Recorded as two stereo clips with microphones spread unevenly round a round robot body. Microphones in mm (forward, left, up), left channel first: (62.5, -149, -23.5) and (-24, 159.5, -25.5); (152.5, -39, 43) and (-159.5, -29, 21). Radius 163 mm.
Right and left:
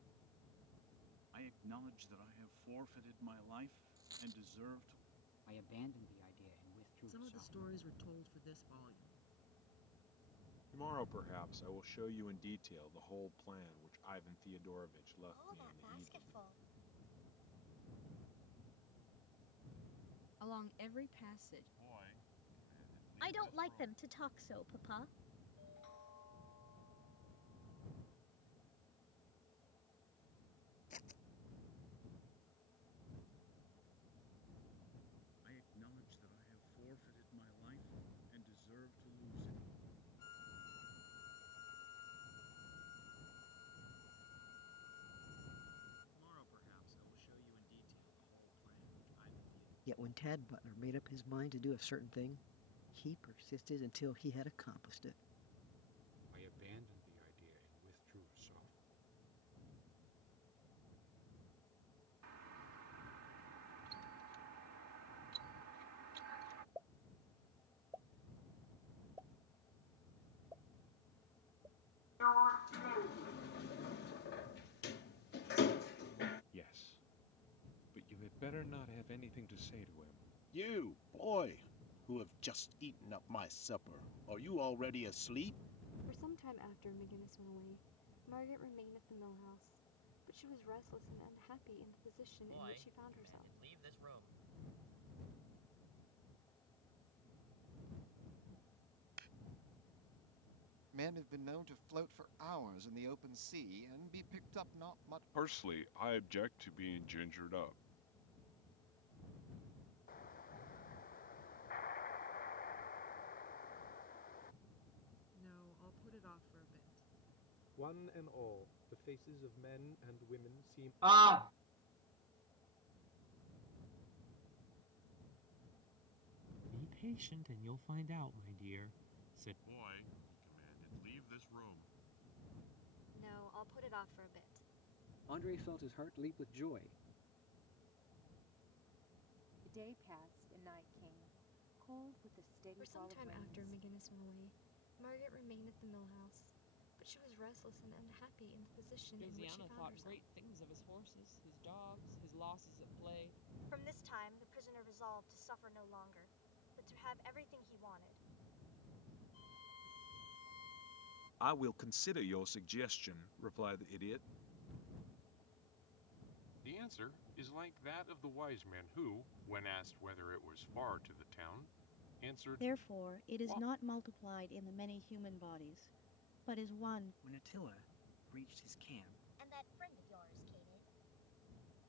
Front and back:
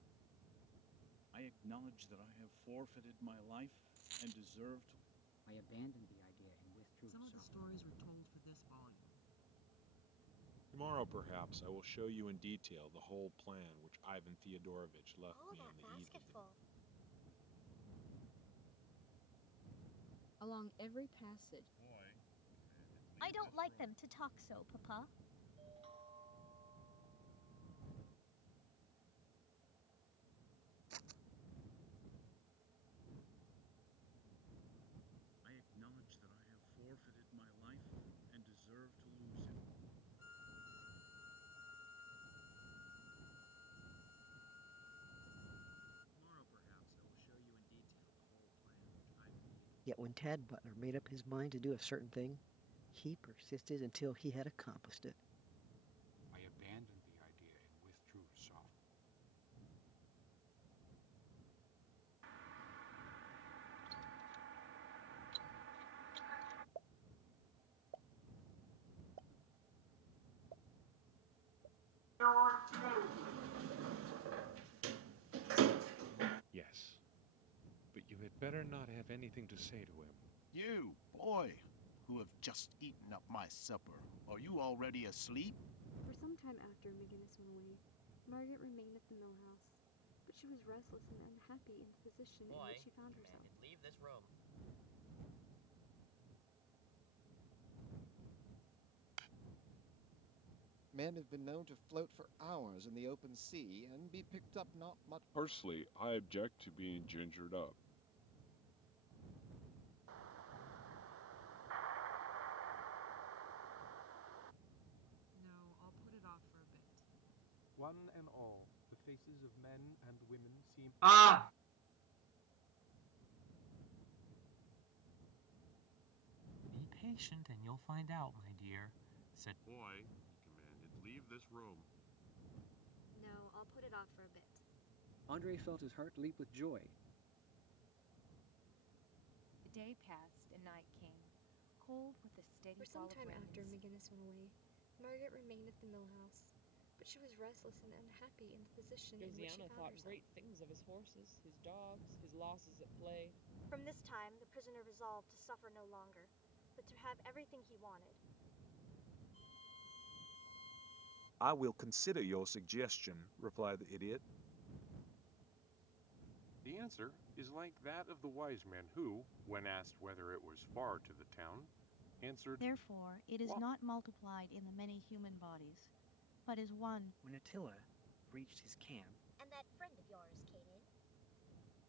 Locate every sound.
1.3 s a man speaking: 120° left
4.0 s a dropped coin: 175° right
5.5 s a man speaking: 50° right
7.1 s a woman speaking: 30° right
10.7 s a man speaking: 145° right
15.3 s a woman speaking: 90° right
20.4 s a woman speaking: 80° right
21.8 s a man speaking: 60° right
23.2 s a woman speaking: 25° right
25.6 s a chime: 110° right
30.9 s scissors: 140° right
35.4 s a man speaking: 135° right
40.2 s a violin: 50° right
46.1 s a man speaking: 50° right
49.9 s a man speaking: 100° right
56.3 s a man speaking: 160° left
62.2 s a doorbell: 140° left
66.8 s a pop: 170° right
72.2 s a sliding door: 135° right
76.5 s a man speaking: 135° right
80.5 s a man speaking: 5° right
86.1 s a woman speaking: 45° right
92.5 s a man speaking: 145° left
99.2 s a clap: 165° left
100.9 s a man speaking: 110° left
105.3 s a man speaking: 75° right
110.1 s an explosion: 140° right
115.3 s a woman speaking: 160° right
117.8 s a man speaking: 20° right
121.0 s a scream: straight behind
126.7 s a man speaking: 175° left
129.7 s a man speaking: 85° right
133.2 s a woman speaking: 45° right
135.3 s a man speaking: 135° right
139.7 s a woman speaking: 175° right
142.8 s a woman speaking: 125° right
149.2 s a woman speaking: 120° right
153.7 s a woman speaking: 85° right
159.3 s a violin: 70° right
161.4 s a man speaking: 105° right
166.7 s a man speaking: 100° right
172.6 s a woman speaking: 10° right
177.2 s a man speaking: 100° right
179.4 s a woman speaking: 90° right